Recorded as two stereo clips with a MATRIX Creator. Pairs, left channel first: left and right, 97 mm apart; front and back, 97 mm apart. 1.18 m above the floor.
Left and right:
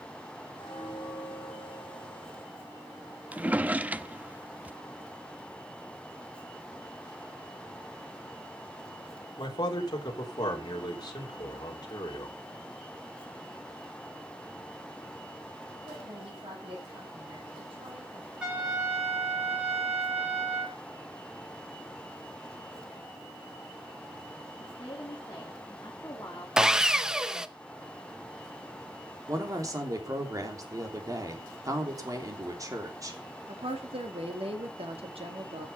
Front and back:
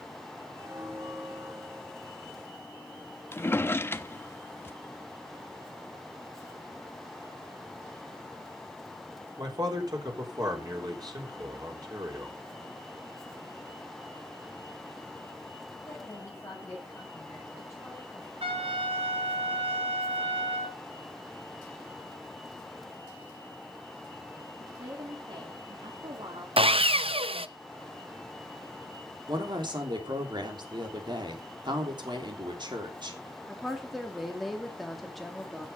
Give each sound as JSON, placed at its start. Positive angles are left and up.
{"t": 0.6, "sound": "a bell", "azimuth_deg": 120, "distance_m": 5.0}
{"t": 3.3, "sound": "a drawer", "azimuth_deg": -35, "distance_m": 0.6}
{"t": 9.4, "sound": "a man speaking", "azimuth_deg": 135, "distance_m": 3.5}
{"t": 15.8, "sound": "a woman speaking", "azimuth_deg": -65, "distance_m": 7.0}
{"t": 18.4, "sound": "a trumpet", "azimuth_deg": -170, "distance_m": 5.5}
{"t": 24.6, "sound": "a woman speaking", "azimuth_deg": 145, "distance_m": 2.5}
{"t": 26.6, "sound": "sawing", "azimuth_deg": -175, "distance_m": 0.7}
{"t": 29.3, "sound": "a woman speaking", "azimuth_deg": -145, "distance_m": 3.0}
{"t": 33.5, "sound": "a woman speaking", "azimuth_deg": -90, "distance_m": 2.5}